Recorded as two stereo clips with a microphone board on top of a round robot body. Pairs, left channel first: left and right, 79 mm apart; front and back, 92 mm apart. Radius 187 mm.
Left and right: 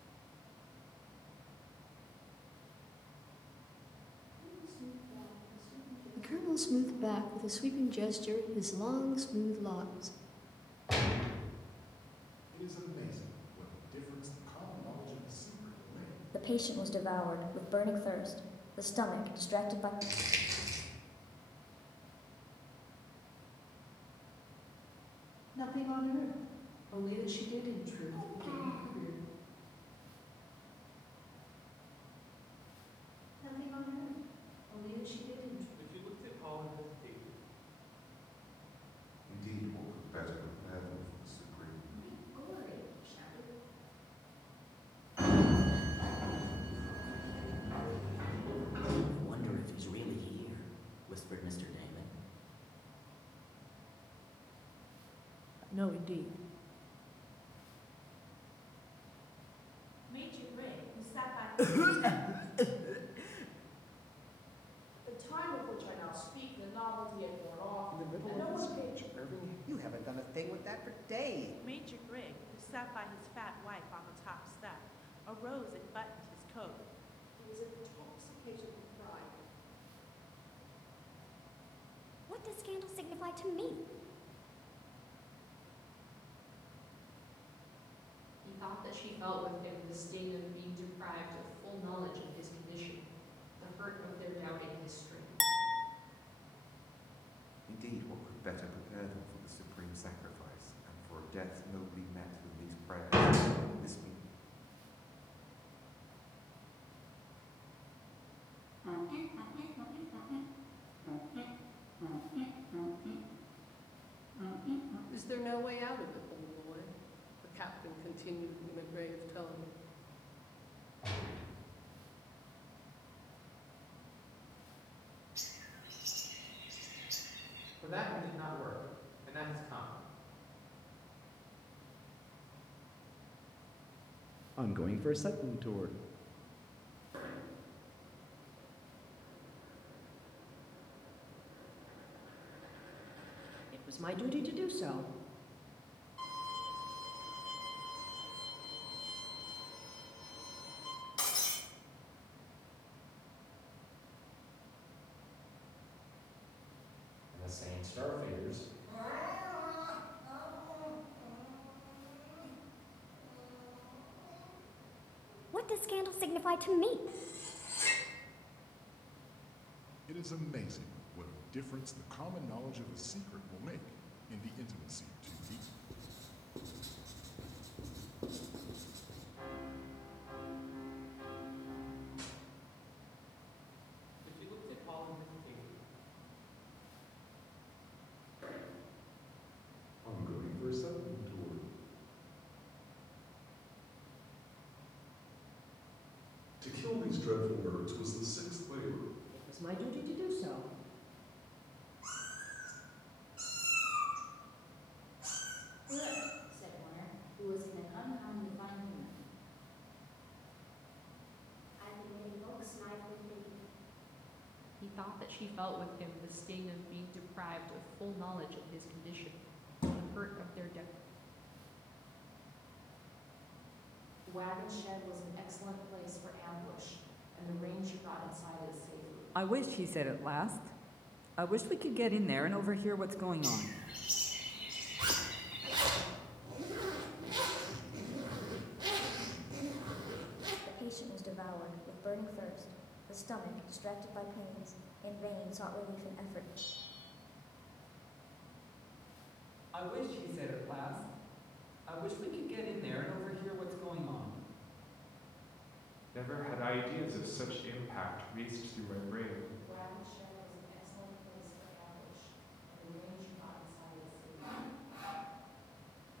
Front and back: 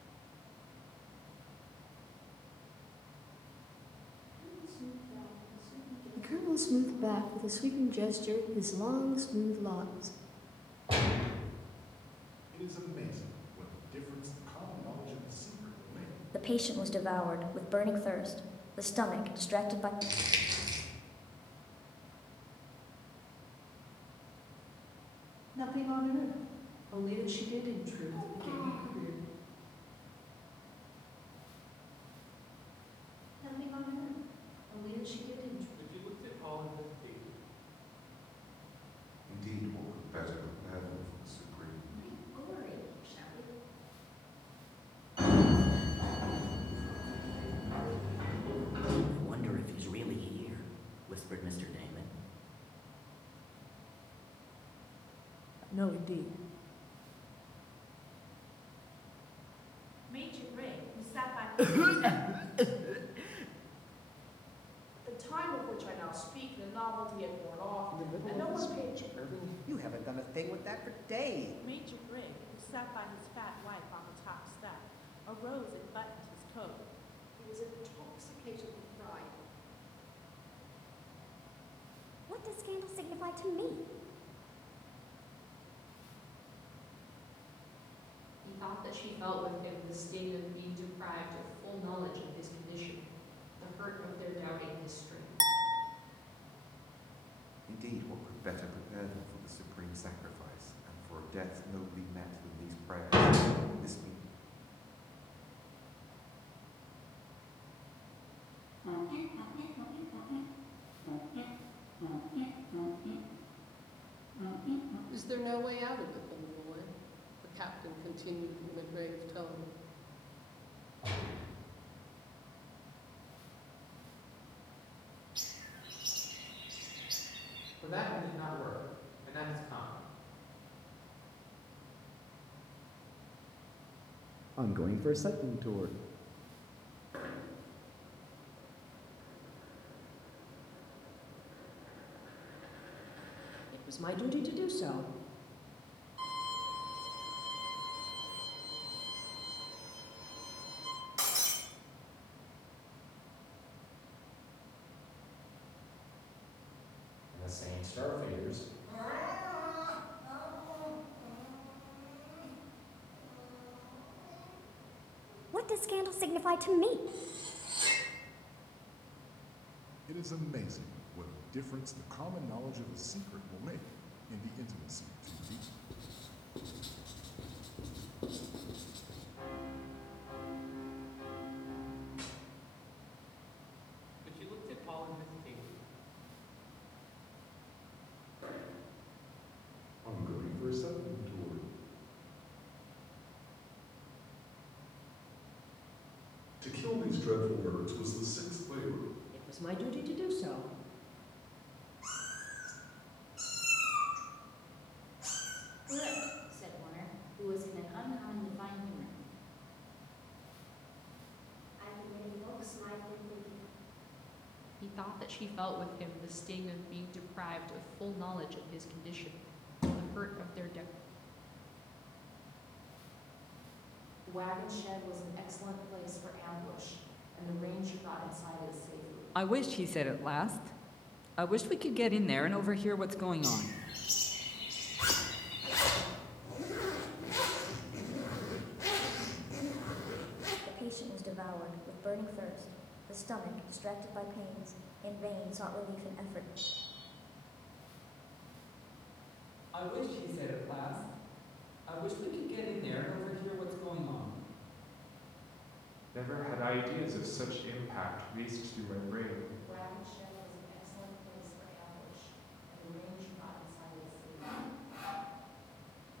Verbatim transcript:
The colonel smoothed back with a sweeping gesture his long, smooth locks. It is amazing what difference the common knowledge of the secret will make. The patient was devoured with burning thirst, the stomach distracted by... Nothing on earth, only that she did in truth begin her career. Nothing on earth, only that she did in truth. If you looked at all of this data. Indeed, what could better prepare them for the supreme? Glory, he shouted. I wonder if he's really here, whispered Mister Damon. No, indeed. Major Gray, who sat back. The time of which I now speak, the novelty had worn off. In the middle and of no the speech, Irving, you haven't done a thing with that for days. Major Gray, who sat by his fat wife on the top step, arose and buttoned his coat. He was intoxicated with pride. What does scandal signify to me? He thought that she felt with him the sting of being deprived of full knowledge of his condition, the hurt of their doubting his strength. Indeed, what could better prepare them for the supreme sacrifice, and for a death nobly met than these prayers? This means. Is there no way out of it, then, boy? The captain continued in a grave tone. For that one did not work, and that has come. I'm going for a second tour. It was my duty to do so. Saying starfighters. What does scandal signify to me? It is amazing what a difference the common knowledge of a secret will make in the intimacy of two people. If you looked at all of this data. I'm going for a second tour. To kill these dreadful birds was the sixth labor. It was my duty to do so. Good, said Warner, who was in an uncommonly fine humor. I've been reading books lively movie. He thought that she felt with him the sting of being deprived of full knowledge of his condition. The hurt of their death. The wagon shed was an excellent place for ambush, and the range you got inside it safely. I wish, he said at last. I wish we could get in there and overhear what's going on. The patient was devoured with burning thirst, the stomach distracted by pains, in vain sought relief in effort. I wish, he said at last, I wish we could get in there and overhear what's going on. Never had ideas of such impact raced through my brain. The wagon shed was an excellent place for ambush, and the range you got inside it safe.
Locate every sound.
4.2 s a woman speaking: 115° right, 2.5 m
6.2 s a woman speaking: 170° right, 1.1 m
10.9 s a gunshot: straight behind, 2.5 m
12.5 s a man speaking: 110° left, 2.5 m
16.3 s a woman speaking: 85° left, 1.0 m
20.0 s crumpling: 140° right, 1.1 m
25.6 s a woman speaking: 125° left, 1.6 m
28.1 s a child speaking: 50° right, 3 m
33.4 s a woman speaking: 150° left, 4 m
35.8 s a man speaking: 140° right, 2.5 m
39.3 s a man speaking: 140° left, 4 m
41.9 s a woman speaking: 90° right, 4 m
45.2 s a sliding door: 150° right, 3 m
49.1 s a man speaking: 110° left, 1.5 m
55.6 s a woman speaking: 35° right, 0.7 m
60.1 s a woman speaking: 105° left, 3.5 m
61.6 s a cough: 115° left, 0.8 m
65.0 s a woman speaking: 90° left, 2 m
67.9 s a man speaking: 35° left, 1.6 m
69.7 s a man speaking: 130° right, 1.0 m
71.6 s a woman speaking: 10° left, 1.0 m
77.4 s a woman speaking: 90° left, 2.5 m
82.3 s a woman speaking: straight behind, 0.8 m
88.4 s a woman speaking: 130° right, 2.5 m
95.4 s a clink: straight behind, 0.6 m
97.7 s a man speaking: 135° left, 1.4 m
103.1 s a door slam: 145° right, 2.5 m
108.8 s a squeak: 10° right, 0.5 m
115.1 s a woman speaking: 145° left, 1.1 m
121.0 s a gunshot: 170° left, 4.5 m
125.3 s a bird: 145° right, 1.0 m
127.8 s a man speaking: 40° right, 2.5 m
134.6 s a man speaking: 170° right, 0.7 m
137.1 s a dropped coin: 105° right, 2 m
143.7 s a woman speaking: 20° right, 1.2 m
146.2 s a violin: 170° left, 4 m
151.2 s breaking glass: 125° left, 1.1 m
157.3 s a man speaking: 50° right, 3.5 m
158.9 s crying: 120° right, 4.5 m
165.5 s a woman speaking: 140° left, 0.7 m
167.1 s cutlery clinking: 150° left, 1.1 m
170.1 s a man speaking: 170° left, 0.9 m
175.3 s writing: 40° right, 0.6 m
179.3 s a piano: 50° right, 2.5 m
182.2 s tapping: 110° right, 4 m
184.2 s a man speaking: 95° left, 2.5 m
188.4 s a dropped coin: 175° right, 3.5 m
190.0 s a man speaking: 130° left, 2.5 m
196.6 s a man speaking: 120° right, 2.5 m
199.3 s a woman speaking: 90° right, 1.3 m
202.0 s a cat meowing: 90° right, 3 m
205.9 s a woman speaking: 85° left, 2 m
211.8 s a woman speaking: 155° left, 4 m
214.8 s a woman speaking: 75° right, 1.0 m
219.8 s a thud: 85° left, 2.5 m
224.3 s a woman speaking: 130° right, 2 m
229.3 s a man speaking: 80° right, 0.7 m
233.4 s a bird: 20° right, 3.5 m
235.0 s a zipper: 60° right, 0.6 m
240.7 s a woman speaking: 125° left, 1.1 m
246.6 s a bell: 160° left, 3.5 m
249.7 s a man speaking: 25° right, 3.5 m
256.1 s a man speaking: 145° left, 1.6 m
259.6 s a woman speaking: 110° right, 4 m
264.4 s sawing: 90° right, 3.5 m